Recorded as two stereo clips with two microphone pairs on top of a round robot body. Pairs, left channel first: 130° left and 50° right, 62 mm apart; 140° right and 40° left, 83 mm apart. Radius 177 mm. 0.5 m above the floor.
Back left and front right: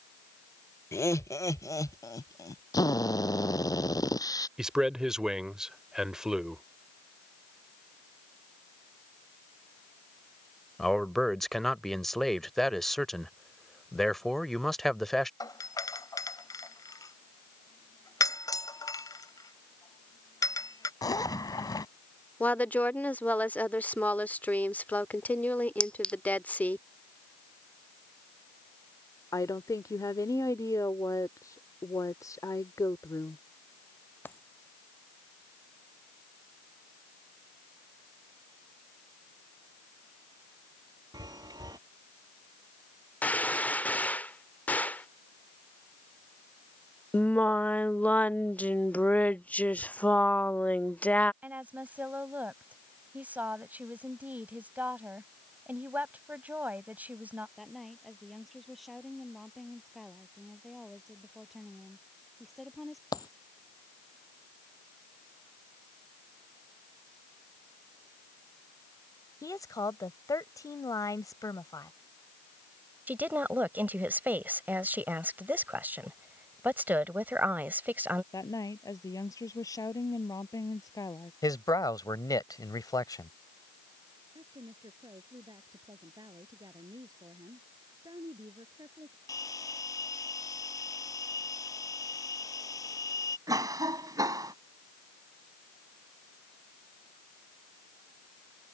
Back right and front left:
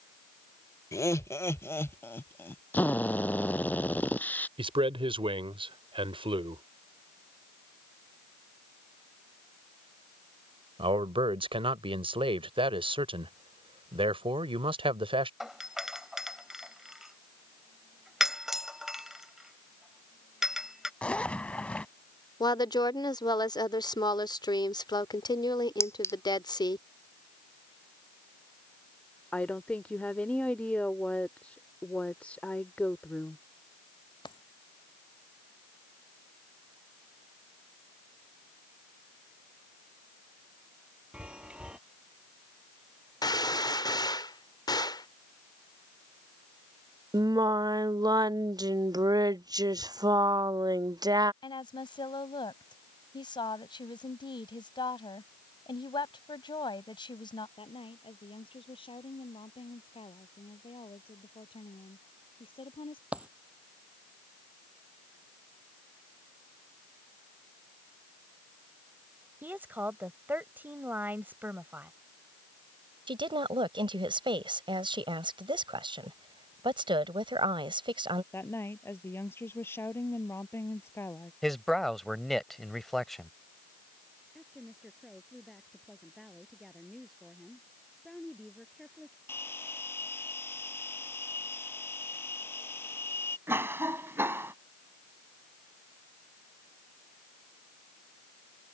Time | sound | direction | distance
0.9 | laughter | 170° left | ?
2.7 | a drill | 145° left | ?
4.6 | a man speaking | 30° left | ?
10.8 | a man speaking | 45° left | ?
15.4 | a doorbell | 125° left | ?
21.0 | a zipper | 140° left | ?
22.4 | a woman speaking | 170° right | ?
25.8 | a clink | 170° right | ?
29.3 | a woman speaking | 145° left | ?
34.2 | a dropped coin | 170° right | ?
41.1 | a chime | 40° right | ?
43.2 | a gunshot | 170° right | ?
47.1 | singing | 75° left | ?
51.4 | a woman speaking | 115° right | ?
57.6 | a woman speaking | 140° right | ?
63.1 | a dropped coin | 115° left | ?
69.4 | a woman speaking | 110° left | ?
73.1 | a woman speaking | 10° left | ?
78.3 | a woman speaking | 155° left | ?
81.4 | a man speaking | 130° left | ?
84.3 | a woman speaking | 50° right | ?
89.3 | a bell | 155° left | ?
93.5 | a cough | 25° right | ?